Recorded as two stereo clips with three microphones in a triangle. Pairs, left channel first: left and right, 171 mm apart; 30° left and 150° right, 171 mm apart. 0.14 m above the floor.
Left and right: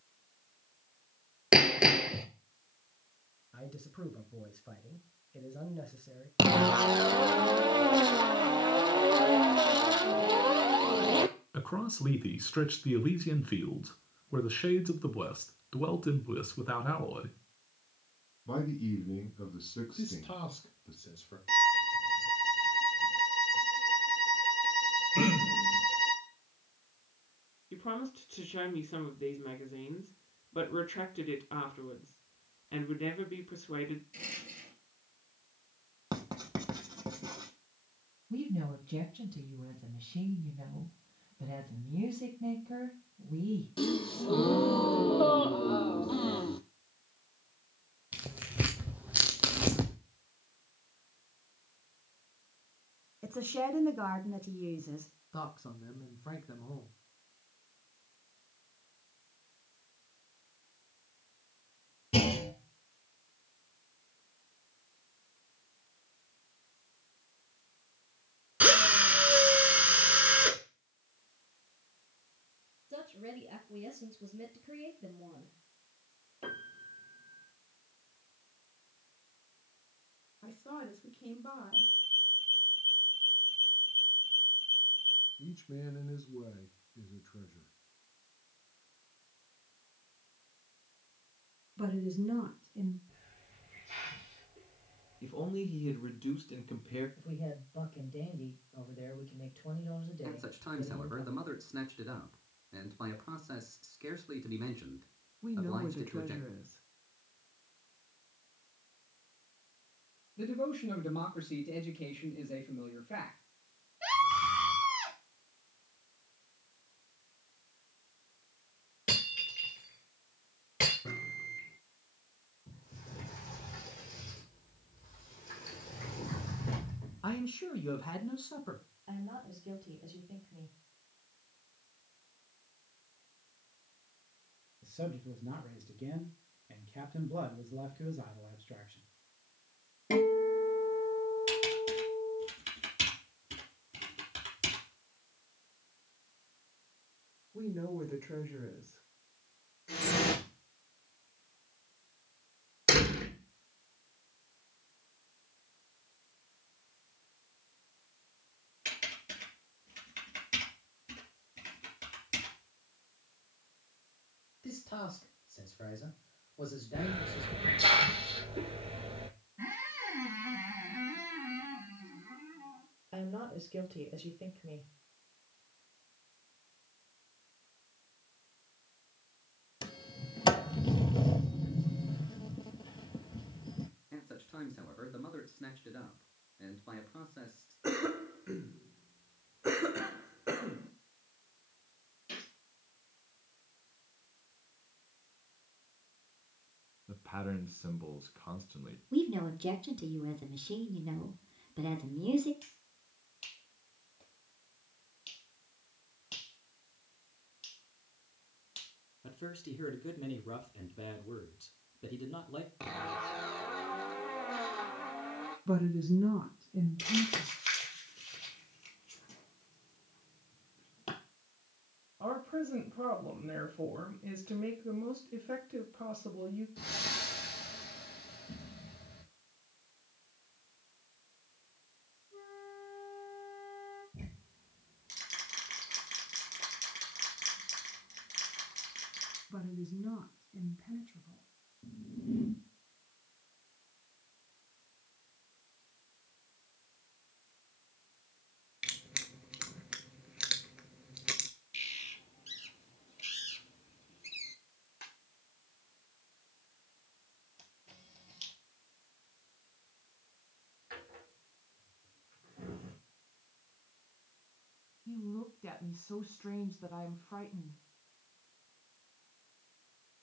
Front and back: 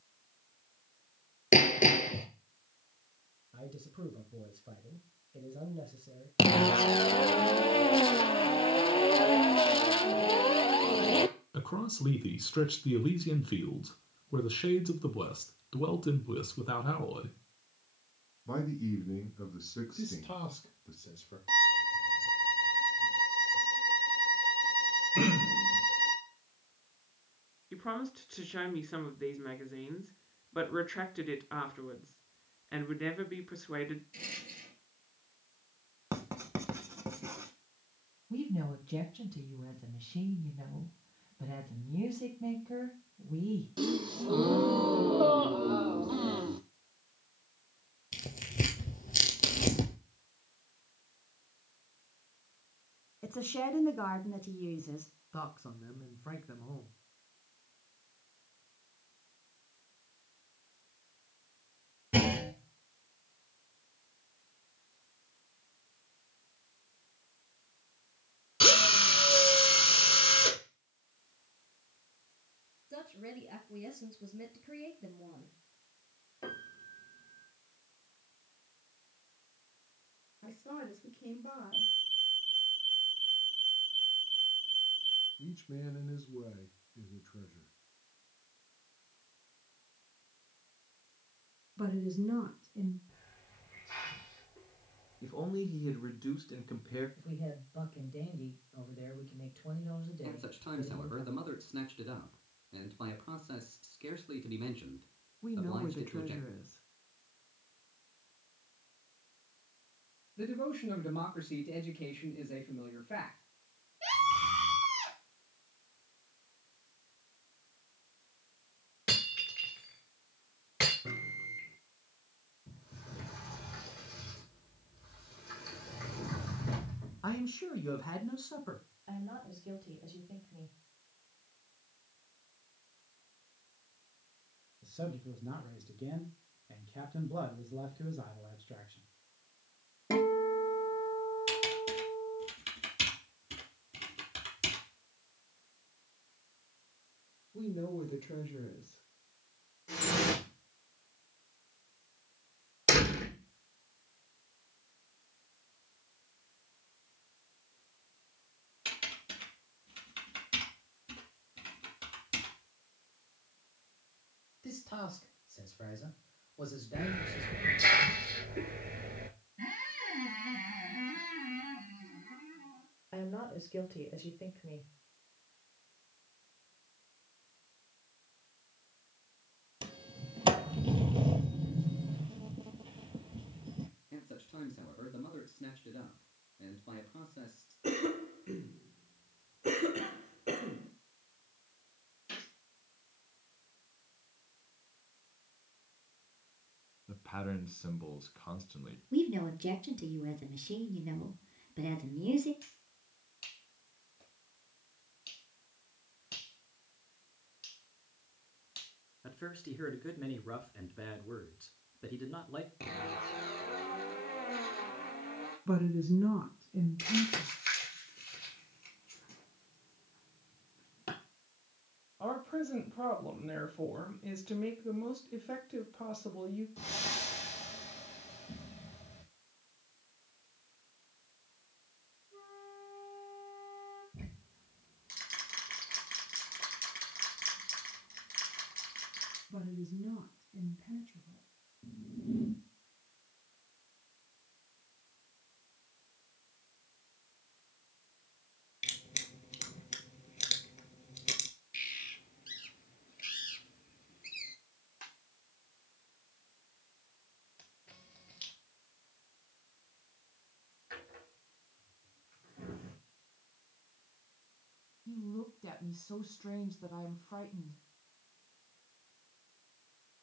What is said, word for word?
I disapprove of boys fighting. It is unnecessary. Across Lethe stretched the Elysian fields, where the shades of the blessed dwelt in bliss without alloy. By the evening of the sixteenth... This task, says for... You promised to show me some of these magazines, but retracted it afterwards, and would never be persuaded... We've no objection to you as a machine, you know, but as a music maker, we... It's a shed in the garden that he uses. Talks on them and frank them home. Such ready acquiescence was meant to create them one. I saw it as we came by. Each man in his way is a treasure. But it is not in... If only he had reduced and compared... If we had Buck and Dandy over there, we can make twenty dollars a day. At such times, however, the mother snatched it up, and by a process scarcely to be mentioned, we know where the treasure is. The devotion of democracy to education is a familiar fact. I am sure you have had no supper. I am not as guilty as you think me. The subject was not raised again, and Captain Blood was left to his idle abstraction. We know where the treasure is. This task, says Fraser, was as dangerous as... I am not as guilty as you think me. At such times, however, the mother snatched it up, and by a process... The patterned symbols constantly. We've no objection to you as a machine, you know, but as a music... At first he heard a good many rough and bad words, but he did not like... But it is not intentional. Our present problem, therefore, is to make the most effective possible use... But it is not impenetrable. He looked at me so strange that I am frightened.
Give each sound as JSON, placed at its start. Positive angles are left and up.
{"t": 1.5, "sound": "hammering", "azimuth_deg": -5, "distance_m": 1.1}
{"t": 3.5, "sound": "a man speaking", "azimuth_deg": 170, "distance_m": 1.5}
{"t": 6.4, "sound": "a zipper", "azimuth_deg": -30, "distance_m": 0.5}
{"t": 11.5, "sound": "a man speaking", "azimuth_deg": 15, "distance_m": 1.3}
{"t": 18.5, "sound": "a man speaking", "azimuth_deg": 80, "distance_m": 1.5}
{"t": 20.0, "sound": "a man speaking", "azimuth_deg": 50, "distance_m": 2.0}
{"t": 21.5, "sound": "a violin", "azimuth_deg": -85, "distance_m": 1.1}
{"t": 25.1, "sound": "throat clearing", "azimuth_deg": -115, "distance_m": 3.5}
{"t": 27.7, "sound": "a woman speaking", "azimuth_deg": 120, "distance_m": 1.4}
{"t": 34.1, "sound": "a rattle", "azimuth_deg": -120, "distance_m": 1.4}
{"t": 36.1, "sound": "writing", "azimuth_deg": -100, "distance_m": 1.1}
{"t": 38.3, "sound": "a woman speaking", "azimuth_deg": -70, "distance_m": 4.0}
{"t": 43.8, "sound": "a gasp", "azimuth_deg": 150, "distance_m": 0.8}
{"t": 48.1, "sound": "tearing paper", "azimuth_deg": -10, "distance_m": 1.0}
{"t": 53.2, "sound": "a woman speaking", "azimuth_deg": -30, "distance_m": 1.1}
{"t": 55.3, "sound": "a man speaking", "azimuth_deg": 85, "distance_m": 1.1}
{"t": 62.1, "sound": "a clunk", "azimuth_deg": 135, "distance_m": 0.9}
{"t": 68.6, "sound": "a drill", "azimuth_deg": -15, "distance_m": 0.6}
{"t": 72.9, "sound": "a woman speaking", "azimuth_deg": -130, "distance_m": 3.0}
{"t": 76.4, "sound": "a piano", "azimuth_deg": -35, "distance_m": 1.7}
{"t": 80.4, "sound": "a woman speaking", "azimuth_deg": 40, "distance_m": 2.0}
{"t": 81.7, "sound": "a fire alarm", "azimuth_deg": 85, "distance_m": 5.5}
{"t": 85.4, "sound": "a man speaking", "azimuth_deg": 65, "distance_m": 1.1}
{"t": 91.8, "sound": "a woman speaking", "azimuth_deg": -110, "distance_m": 2.0}
{"t": 93.1, "sound": "a hiss", "azimuth_deg": -45, "distance_m": 2.0}
{"t": 95.2, "sound": "a man speaking", "azimuth_deg": 80, "distance_m": 1.5}
{"t": 97.2, "sound": "a man speaking", "azimuth_deg": 55, "distance_m": 3.5}
{"t": 100.2, "sound": "a man speaking", "azimuth_deg": -145, "distance_m": 1.6}
{"t": 105.4, "sound": "a woman speaking", "azimuth_deg": -30, "distance_m": 1.1}
{"t": 110.4, "sound": "a man speaking", "azimuth_deg": 55, "distance_m": 4.0}
{"t": 114.0, "sound": "a scream", "azimuth_deg": -165, "distance_m": 1.9}
{"t": 119.1, "sound": "breaking glass", "azimuth_deg": 50, "distance_m": 5.5}
{"t": 121.0, "sound": "a microwave", "azimuth_deg": 150, "distance_m": 1.3}
{"t": 122.7, "sound": "a sliding door", "azimuth_deg": 50, "distance_m": 4.5}
{"t": 127.2, "sound": "a man speaking", "azimuth_deg": 70, "distance_m": 1.4}
{"t": 129.1, "sound": "a woman speaking", "azimuth_deg": -120, "distance_m": 4.0}
{"t": 134.8, "sound": "a man speaking", "azimuth_deg": -90, "distance_m": 2.5}
{"t": 140.1, "sound": "a guitar", "azimuth_deg": 95, "distance_m": 1.8}
{"t": 141.5, "sound": "typing on a keyboard", "azimuth_deg": -115, "distance_m": 2.5}
{"t": 147.5, "sound": "a woman speaking", "azimuth_deg": -20, "distance_m": 2.5}
{"t": 149.9, "sound": "dripping", "azimuth_deg": 75, "distance_m": 4.5}
{"t": 152.9, "sound": "a door slam", "azimuth_deg": -105, "distance_m": 3.5}
{"t": 158.8, "sound": "typing on a keyboard", "azimuth_deg": -100, "distance_m": 2.5}
{"t": 164.6, "sound": "a man speaking", "azimuth_deg": 60, "distance_m": 5.5}
{"t": 166.9, "sound": "a hiss", "azimuth_deg": -145, "distance_m": 0.7}
{"t": 169.6, "sound": "a squeak", "azimuth_deg": -160, "distance_m": 1.7}
{"t": 173.1, "sound": "a woman speaking", "azimuth_deg": -45, "distance_m": 2.5}
{"t": 179.8, "sound": "a sliding door", "azimuth_deg": 155, "distance_m": 0.6}
{"t": 184.1, "sound": "a man speaking", "azimuth_deg": 10, "distance_m": 2.5}
{"t": 187.8, "sound": "a cough", "azimuth_deg": -155, "distance_m": 1.6}
{"t": 192.3, "sound": "a gunshot", "azimuth_deg": 60, "distance_m": 5.0}
{"t": 197.1, "sound": "a man speaking", "azimuth_deg": -40, "distance_m": 1.0}
{"t": 199.1, "sound": "a woman speaking", "azimuth_deg": -140, "distance_m": 1.5}
{"t": 202.6, "sound": "a finger snap", "azimuth_deg": 45, "distance_m": 4.5}
{"t": 209.2, "sound": "a man speaking", "azimuth_deg": 110, "distance_m": 1.6}
{"t": 212.8, "sound": "a zipper", "azimuth_deg": 5, "distance_m": 2.0}
{"t": 215.7, "sound": "a woman speaking", "azimuth_deg": -90, "distance_m": 1.3}
{"t": 217.0, "sound": "crumpling", "azimuth_deg": 45, "distance_m": 3.5}
{"t": 222.2, "sound": "a woman speaking", "azimuth_deg": -60, "distance_m": 3.0}
{"t": 226.8, "sound": "breathing", "azimuth_deg": 80, "distance_m": 1.2}
{"t": 232.3, "sound": "a flute", "azimuth_deg": 50, "distance_m": 3.0}
{"t": 234.1, "sound": "ticking", "azimuth_deg": -125, "distance_m": 3.5}
{"t": 239.5, "sound": "a woman speaking", "azimuth_deg": -165, "distance_m": 1.8}
{"t": 241.8, "sound": "a whoosh", "azimuth_deg": 70, "distance_m": 1.4}
{"t": 248.8, "sound": "crushing", "azimuth_deg": -5, "distance_m": 1.2}
{"t": 251.7, "sound": "a bird", "azimuth_deg": 50, "distance_m": 0.7}
{"t": 255.0, "sound": "a ringtone", "azimuth_deg": 70, "distance_m": 4.5}
{"t": 257.6, "sound": "a camera shutter", "azimuth_deg": -50, "distance_m": 1.8}
{"t": 260.9, "sound": "a drawer", "azimuth_deg": -120, "distance_m": 2.0}
{"t": 265.1, "sound": "a woman speaking", "azimuth_deg": 30, "distance_m": 1.3}